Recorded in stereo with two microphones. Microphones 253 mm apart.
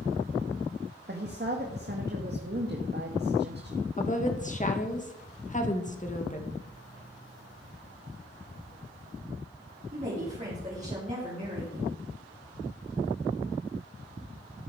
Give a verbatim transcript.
But he saw that the senator was wounded by the suggestion. Above its shadows, heaven stood open. We may be friends, but he shall never marry me.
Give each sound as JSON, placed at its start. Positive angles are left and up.
{"t": 1.1, "sound": "a woman speaking", "side_deg": -40, "distance_m": 1.7}
{"t": 4.0, "sound": "a woman speaking", "side_deg": 30, "distance_m": 1.9}
{"t": 9.9, "sound": "a woman speaking", "side_deg": -30, "distance_m": 4.0}